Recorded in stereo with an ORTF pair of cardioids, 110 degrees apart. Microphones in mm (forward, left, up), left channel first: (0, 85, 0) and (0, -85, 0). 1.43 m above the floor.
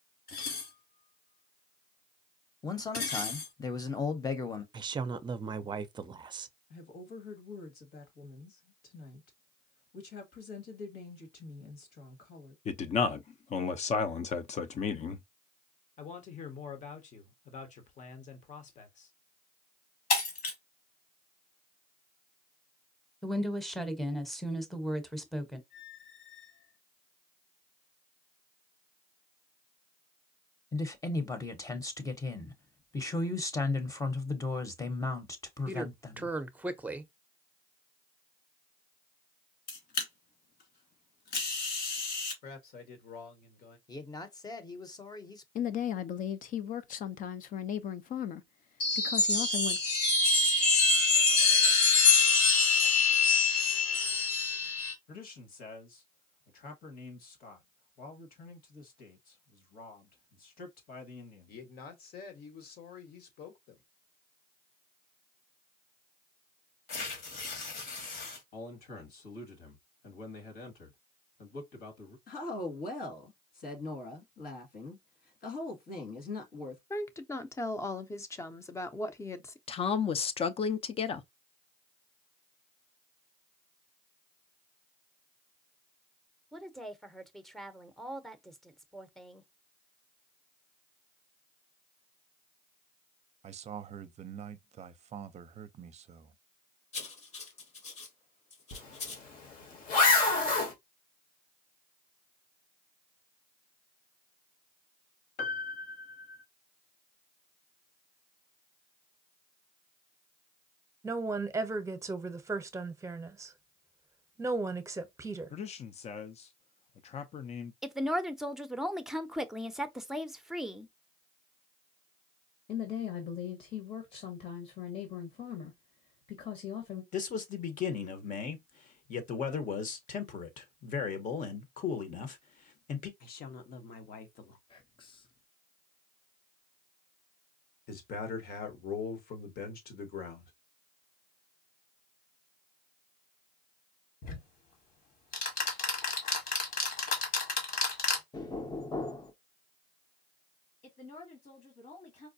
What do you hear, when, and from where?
0.3 s dishes clattering: 70° left, 2.5 m
2.6 s a man speaking: 25° left, 1.0 m
4.7 s a woman speaking: 25° right, 0.5 m
6.7 s a woman speaking: 70° left, 1.8 m
12.7 s a man speaking: 45° left, 0.7 m
16.0 s a man speaking: 50° left, 1.0 m
20.1 s breaking glass: 70° left, 2.0 m
23.2 s a woman speaking: straight ahead, 0.9 m
25.7 s a squeak: 70° left, 1.9 m
30.7 s a woman speaking: 20° left, 0.9 m
35.7 s a man speaking: 10° right, 0.7 m
39.7 s a camera shutter: 65° left, 2 m
42.4 s a man speaking: 70° left, 1.5 m
43.9 s a man speaking: 25° left, 0.8 m
45.5 s a woman speaking: 55° left, 0.6 m
48.8 s a chime: 70° left, 1.7 m
55.1 s a man speaking: 60° left, 1.5 m
61.5 s a man speaking: 65° left, 1.3 m
66.9 s tearing paper: 70° left, 1.8 m
68.5 s a man speaking: 70° left, 1.9 m
72.3 s a woman speaking: 65° left, 1.9 m
76.9 s a woman speaking: 15° left, 0.6 m
79.7 s a woman speaking: 35° left, 0.6 m
86.5 s a woman speaking: straight ahead, 0.8 m
93.4 s a man speaking: 40° right, 0.6 m
96.9 s writing: 40° left, 1.0 m
98.7 s a zipper: 60° left, 1.2 m
105.4 s a piano: 55° left, 0.7 m
111.0 s a woman speaking: 20° right, 0.9 m
115.5 s a man speaking: 40° left, 0.6 m
117.8 s a woman speaking: straight ahead, 0.7 m
122.7 s a woman speaking: 55° left, 1.2 m
127.1 s a man speaking: 50° left, 1.0 m
133.2 s a woman speaking: 65° left, 1.0 m
134.7 s whispering: 30° left, 0.7 m
137.9 s a man speaking: 65° left, 1.3 m
144.2 s ticking: 60° left, 1.6 m
148.3 s knocking: 25° left, 0.7 m
150.8 s a woman speaking: 55° left, 1.5 m